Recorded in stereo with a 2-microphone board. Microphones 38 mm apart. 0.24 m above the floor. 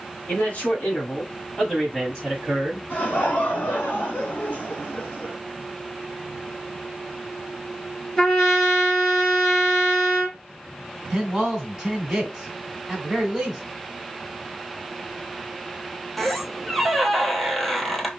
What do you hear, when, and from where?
0.3 s a man speaking: 40° left (ahead or behind), 1.3 m; by 2.8 s 10° right (ahead or behind), 1.7 m
2.9 s laughter: 45° left (ahead or behind), 2 m
8.2 s a trumpet: 5° left (ahead or behind), 2.5 m
11.1 s a man speaking: 10° right (ahead or behind), 1.6 m
16.2 s a squeak: 5° left (ahead or behind), 0.7 m